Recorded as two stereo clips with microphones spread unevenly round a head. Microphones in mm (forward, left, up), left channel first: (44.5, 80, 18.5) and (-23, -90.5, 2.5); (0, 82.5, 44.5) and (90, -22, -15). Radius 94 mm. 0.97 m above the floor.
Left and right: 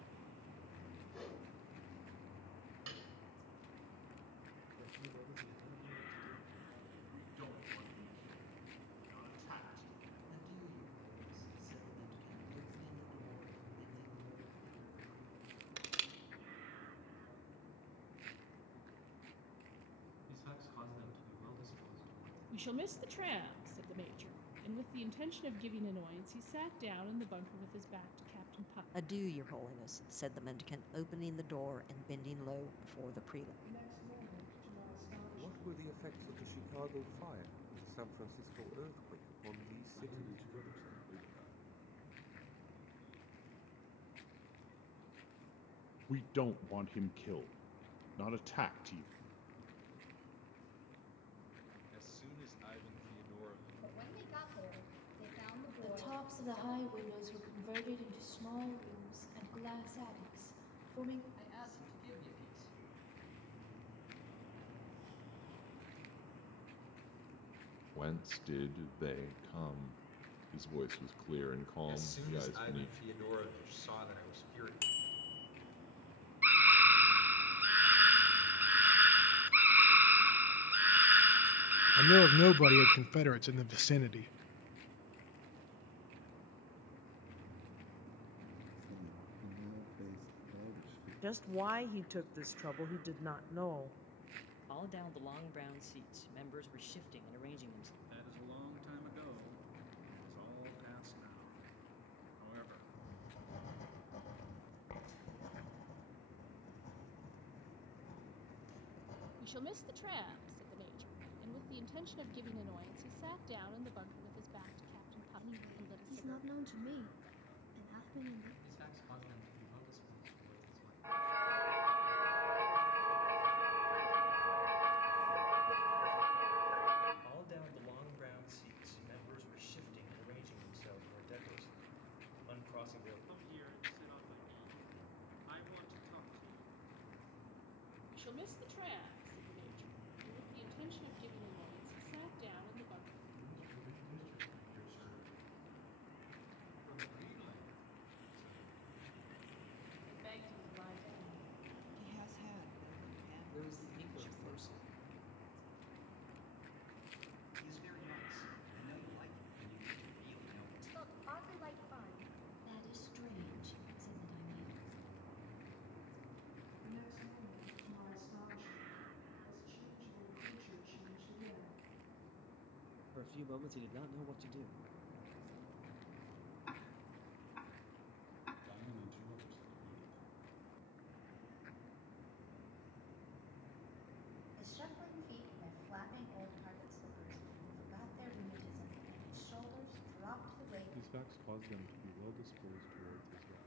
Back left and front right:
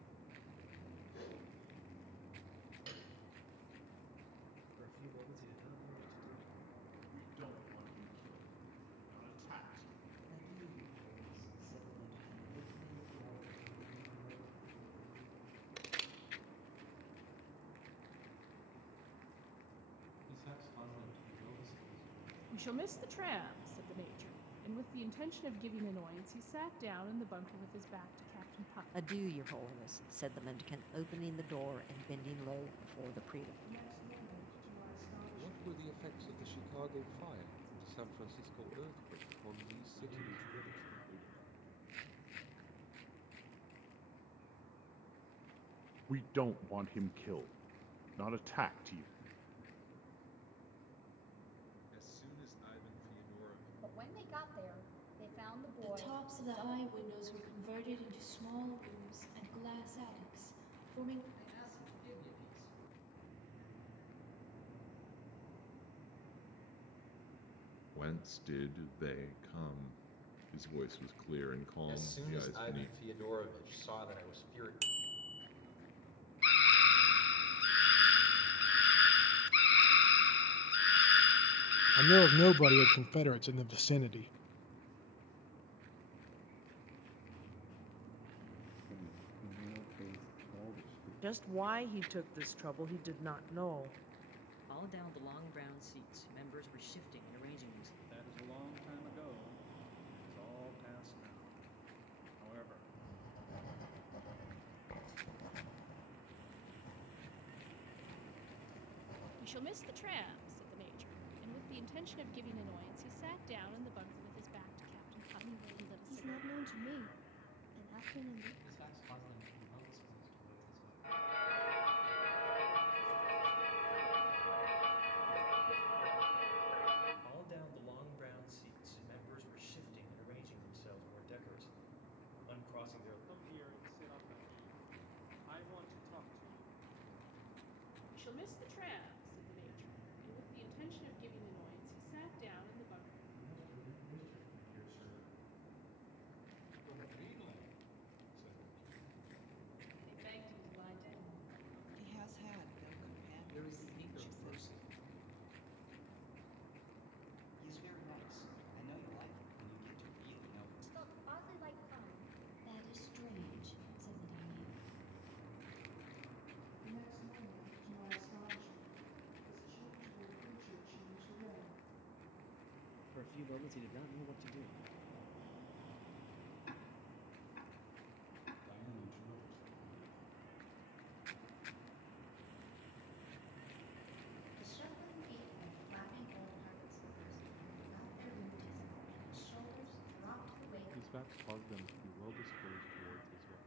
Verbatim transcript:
You shall miss the tram, said the Major, and with the intention of giving annoyance, he sat down in the bunker with his back to Captain Puffin. Adieu, your holiness, said the mendicant, opening the door and bending low before the prelate. Next moment, to my astonishment, what were the effects of the Chicago fire and the San Francisco earthquake upon these cities? We don't want him killed, not attacked even. As soon as Ivan Theodora... But when they got there, they found the boy... The tops of the high windows were converted into small rooms and glass attics, forming... I asked him to give me a piece. Whence did they come? His voice was clear and calm. As soon as Ivan Fyodorovich saw that I was furious... I know of nobody of Confederates in the vicinity. Just why he took this trouble he did not know. All down the long brown seats, members were shifting and arranging themselves. That is a long time ago. It is all past now. However... We shall miss the tram, said the Major, and with the intention of giving annoyance, he sat down in the bunker with his back to Captain Puffin anyway, and lit a cigarette. He's not known to me, and I've been in the... His facts caused them to be well disposed towards his wife. All down the long brown seats, members were shifting and arranging themselves more decorously, uncrossing their... Come here and sit on the beam. I want to talk to you. We shall miss the tram, said the Major, and with the intention of giving annoyance, he sat down in the bunker with... You must relinquish me, dear sir. For the Greenland, said the Major. I begged him to lie down. He has had no companion. Where is the ink of mercy? He is very nice. I know you'll like him when you get to really know him. Spelled oddly like fine. That is strange, said the daimyo. The next moment, to my astonishment, this changeable creature changed again. For a few moments, he did not know what to do. Diameter is complete. The shuffling feet of their flapping old carpet slippers forgot their rheumatism, and his shoulders dropped to the weight. His facts caused them to be well disposed towards his wife.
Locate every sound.
1.1 s a whoosh: 155° left, 3.5 m
2.9 s a piano: 110° right, 5.5 m
4.8 s a man speaking: 75° right, 2.5 m
7.1 s a man speaking: 105° right, 9.5 m
10.3 s a woman speaking: 130° right, 7.5 m
15.8 s crushing: 140° right, 1.5 m
20.3 s a man speaking: 115° right, 7 m
22.5 s a woman speaking: 80° right, 0.9 m
28.9 s a woman speaking: 30° right, 0.5 m
33.6 s a woman speaking: 60° right, 4 m
35.3 s a man speaking: 40° right, 1.1 m
39.9 s a man speaking: 25° right, 7.5 m
46.1 s a man speaking: 10° left, 0.6 m
51.9 s a man speaking: 155° left, 1.3 m
53.8 s a woman speaking: 30° left, 5 m
55.8 s a woman speaking: 30° right, 6 m
61.4 s a man speaking: 155° left, 7 m
68.0 s a man speaking: 135° left, 0.8 m
71.9 s a man speaking: 70° left, 4 m
74.8 s a bicycle bell: 10° right, 2.5 m
76.4 s a scream: 170° left, 0.6 m
82.0 s a man speaking: 70° left, 0.5 m
88.9 s a man speaking: 140° right, 1.3 m
91.2 s a woman speaking: 50° right, 0.9 m
94.7 s a man speaking: 120° left, 1.3 m
98.0 s a man speaking: 130° right, 1.6 m
103.0 s writing: 125° left, 7 m
109.4 s a woman speaking: 45° right, 0.7 m
115.4 s a woman speaking: 90° right, 2 m
118.6 s a man speaking: 100° left, 8 m
121.0 s a bell: 170° left, 1.5 m
127.2 s a man speaking: 115° left, 4.5 m
133.3 s a woman speaking: 115° right, 2.5 m
138.1 s a woman speaking: 175° right, 2.5 m
143.3 s a man speaking: 120° right, 7.5 m
146.9 s a man speaking: 90° left, 10 m
150.1 s a woman speaking: 25° right, 7 m
152.0 s a woman speaking: 65° right, 2 m
153.5 s a man speaking: 130° left, 4 m
157.6 s a man speaking: 80° left, 8 m
160.8 s a woman speaking: 20° right, 6 m
162.7 s a woman speaking: 90° left, 6 m
166.8 s a woman speaking: 125° right, 8.5 m
173.1 s a man speaking: 170° right, 0.9 m
176.7 s ticking: 150° left, 2.5 m
178.7 s a man speaking: 175° right, 5 m
184.6 s a woman speaking: 170° left, 7 m
190.9 s a man speaking: 115° right, 0.7 m